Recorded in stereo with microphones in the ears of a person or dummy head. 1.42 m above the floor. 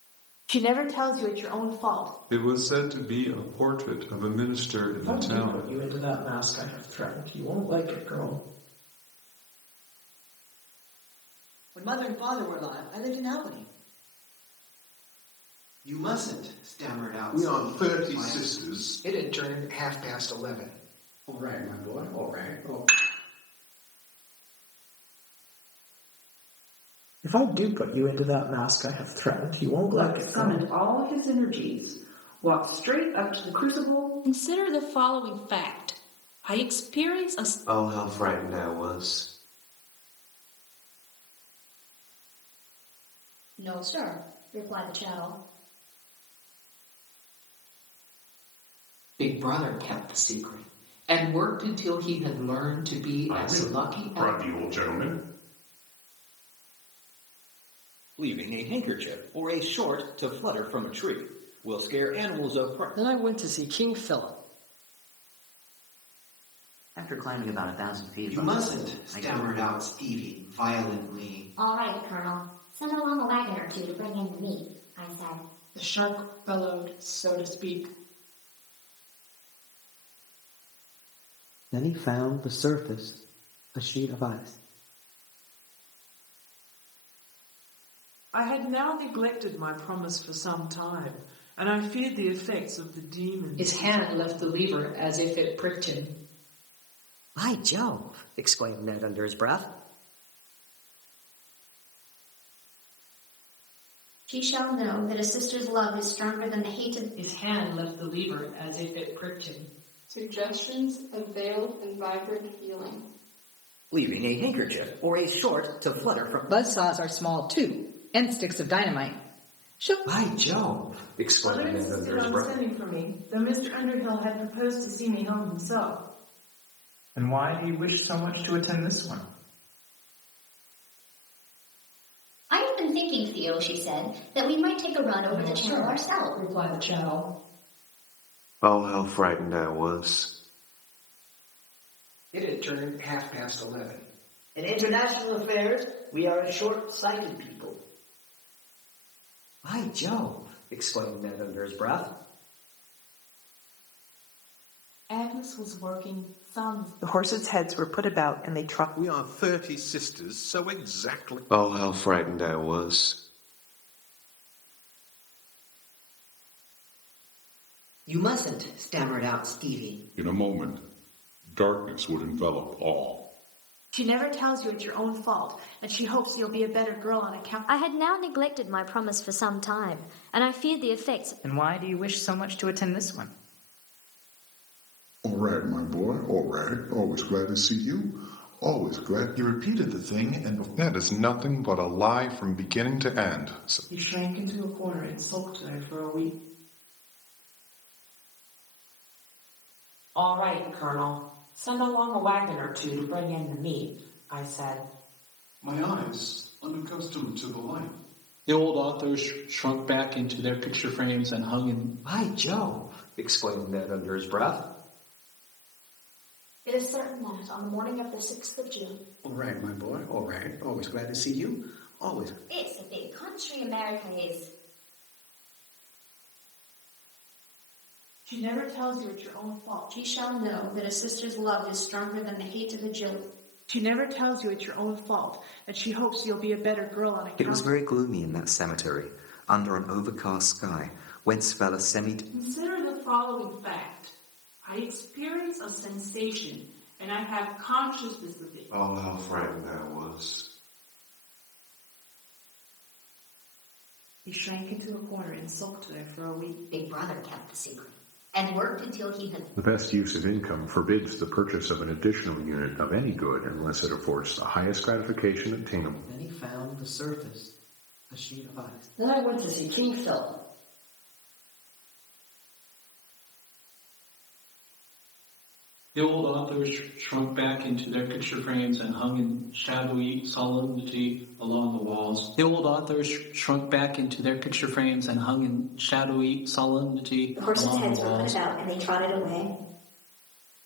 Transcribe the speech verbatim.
She never tells you it's your own fault. It was said to be a portrait of a minister in the town. I'll put you into that mask I have threatened. You won't like it, girl. When Mother and Father were alive, I lived in Albany. You mustn't stammer it out. We are thirty sisters. It had turned half past eleven. All right, my boy. All right. Oh. If I do put you into that mask I have threatened, you won't like it. Summoned all his energies, walked straight up to the crucible. Consider the following fact. I experienced a... Oh, how frightened I was. No, sir, replied the chattel. Big Brother kept the secret and worked until he had learned to be I as lucky as... Brought the old gentleman. Leaving a handkerchief or a short to flutter from a tree will scare animals of prey. Then I went to see King Philip. After climbing about a thousand feet... You mustn't, stammered out Stevie violently. All right, Colonel. Send along a wagon or two to bring in the meat, I said. The shark bellowed, so to speak. Then he found the surface, a sheet of ice. I had now neglected my promise for some time, and I feared the effects of the demons. His hand left the lever as if it pricked him. By Jove! Exclaimed Ned under his breath. She shall know that a sister's love is stronger than the hate of... His hand left the lever as if it pricked him. Suggestions of veiled and vibrant feeling. Leaving a handkerchief or a short to flutter from... Buzzsaws are small too. And sticks of dynamite. She'll... By Jove! Exclaimed Ned under his breath. Sending for me, though Mister Underhill had proposed to see me home himself. And why do you wish so much to attend this one? I have been thinking, Theo, she said, that we might take a run over the channel ourselves, replied the chattel. Oh, how frightened I was. It had turned half past eleven. In international affairs, we are a short-sighted people. By Jove! Exclaimed Ned under his breath. Agnes was working some... The horses' heads were put about and they trucked... We are thirty sisters, so exactly... Oh, how frightened I was. You mustn't, stammered out Stevie. In a moment, darkness would envelop all. She never tells you it's your own fault, and she hopes you'll be a better girl on account... I had now neglected my promise for some time, and I feared the effects... And why do you wish so much to attend this one? All right, my boy, all right. Always glad to see you. Always glad. He repeated the thing, and that is nothing but a lie from beginning to end. So... He shrank into a corner and sulked there for a week. All right, Colonel. Send along a wagon or two to bring in the meat, I said. My eyes, unaccustomed to the light. The old authors sh- shrunk back into their picture frames and hung in... By Jove! Exclaimed Ned under his breath. It is certain that on the morning of the sixth of June... All right, my boy, all right. Always glad to see you. Always... It's a big country, America is. She never tells you it's your own fault. She shall know that a sister's love is stronger than the hate of a Jill. She never tells you it's your own fault, and she hopes you'll be a better girl on account... It was very gloomy in that cemetery, under an overcast sky, whence fell a semi... Consider the following fact. I experience a sensation, and I have consciousness of it. Oh, how frightened I was. He shrank into a corner and sulked there for a week. Big Brother kept the secret, and worked until he had... The best use of income forbids the purchase of an additional unit of any good unless it affords the highest gratification attainable. Then he found the surface, a sheet of ice. Then I went to see King Philip. The old authors shrunk back into their picture frames and hung in shadowy solemnity along the walls. The old authors shrunk back into their picture frames and hung in shadowy solemnity along the walls. The horses' heads were put about and they trotted away.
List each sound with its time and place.
0.5 s a woman speaking: 40° left (ahead or behind), 0.5 m; by 2.1 s 5° left (ahead or behind), 1.9 m
2.3 s a man speaking: 80° right, 1.4 m
5.0 s a woman speaking: 75° right (ahead or behind), 2.5 m
11.8 s a man speaking: 40° right (ahead or behind), 2 m
15.8 s a man speaking: 60° right (ahead or behind), 2.5 m
17.3 s a man speaking: 5° left (ahead or behind), 2 m
19.0 s a man speaking: 5° left (ahead or behind), 2.5 m
21.3 s a man speaking: 30° right (ahead or behind), 3.5 m
22.9 s dishes clattering: 65° right (ahead or behind), 5.5 m
27.2 s a woman speaking: 15° right (ahead or behind), 0.6 m
29.9 s a woman speaking: 40° right (ahead or behind), 2.5 m
34.2 s a woman speaking: 35° left (ahead or behind), 1.2 m
37.7 s a man speaking: centre (ahead or behind), 3 m
43.6 s a woman speaking: 55° right (ahead or behind), 2 m
49.2 s a woman speaking: 40° right (ahead or behind), 2 m
53.3 s a man speaking: 60° right (ahead or behind), 3.5 m
58.2 s a man speaking: 30° right (ahead or behind), 0.8 m
63.0 s a man speaking: 75° right (ahead or behind), 0.5 m
67.0 s a man speaking: 15° right (ahead or behind), 1.1 m
68.3 s a man speaking: 60° right (ahead or behind), 5 m
71.6 s a woman speaking: 50° right (ahead or behind), 1.9 m
75.8 s a woman speaking: 60° right (ahead or behind), 2.5 m
81.7 s a man speaking: 25° left (ahead or behind), 0.5 m
88.3 s a woman speaking: 80° right, 1.2 m
93.6 s a woman speaking: 60° right (ahead or behind), 2.5 m
97.4 s a man speaking: 80° right, 0.5 m
104.3 s a woman speaking: 80° right, 3 m
107.2 s a woman speaking: 65° right (ahead or behind), 5 m
110.1 s a woman speaking: 65° right (ahead or behind), 4.5 m
113.9 s a man speaking: 40° right (ahead or behind), 0.9 m
116.5 s a woman speaking: 5° right (ahead or behind), 0.5 m
120.1 s a man speaking: 55° right (ahead or behind), 1.6 m
121.4 s a woman speaking: 80° right, 4 m
127.2 s a man speaking: 25° right (ahead or behind), 2.0 m
132.5 s a woman speaking: 45° right (ahead or behind), 3 m
135.3 s a woman speaking: 80° right, 3 m
138.6 s a man speaking: 15° left (ahead or behind), 0.8 m
142.3 s a man speaking: 75° right (ahead or behind), 3.5 m
144.6 s a man speaking: 45° right (ahead or behind), 2.5 m
149.6 s a man speaking: 45° left (ahead or behind), 1.0 m
155.1 s a woman speaking: 30° left (ahead or behind), 1.9 m
157.0 s a woman speaking: 20° left (ahead or behind), 0.5 m
159.0 s a man speaking: 55° left (ahead or behind), 0.6 m
161.5 s a man speaking: 5° left (ahead or behind), 0.6 m
168.1 s a man speaking: 55° right (ahead or behind), 1.6 m
170.2 s a man speaking: 45° right (ahead or behind), 0.8 m
173.9 s a woman speaking: 75° right (ahead or behind), 1.1 m
177.7 s a woman speaking: 80° left, 0.6 m
181.4 s a man speaking: 55° left (ahead or behind), 0.6 m
185.2 s a man speaking: 25° right (ahead or behind), 1.3 m
189.4 s a man speaking: 85° right, 1.1 m
190.8 s a man speaking: 5° left (ahead or behind), 0.8 m
193.9 s a woman speaking: 80° right, 2.5 m
200.2 s a woman speaking: 30° right (ahead or behind), 4 m
205.6 s a man speaking: 45° right (ahead or behind), 4 m
208.5 s a man speaking: 30° right (ahead or behind), 1.5 m
212.1 s a man speaking: 10° left (ahead or behind), 1.2 m
216.7 s a woman speaking: 50° right (ahead or behind), 3 m
219.2 s a man speaking: 65° left (ahead or behind), 1.6 m
222.5 s a woman speaking: 60° right (ahead or behind), 5 m
228.3 s a woman speaking: 55° right (ahead or behind), 2.5 m
229.9 s a woman speaking: 60° right (ahead or behind), 4.5 m
233.7 s a woman speaking: 50° right (ahead or behind), 0.6 m
237.4 s a man speaking: 65° left (ahead or behind), 0.6 m
242.3 s a woman speaking: 90° right, 3 m
248.7 s a man speaking: 70° right (ahead or behind), 4 m
254.3 s a woman speaking: 45° right (ahead or behind), 1.0 m
256.7 s a woman speaking: 55° right (ahead or behind), 5 m
259.6 s a man speaking: 60° right (ahead or behind), 0.5 m
266.1 s a man speaking: 5° left (ahead or behind), 3.5 m
269.0 s a man speaking: 60° right (ahead or behind), 1.9 m
275.9 s a man speaking: 85° right, 2.5 m
282.4 s a man speaking: 80° left, 1.1 m
287.4 s a woman speaking: 10° right (ahead or behind), 4 m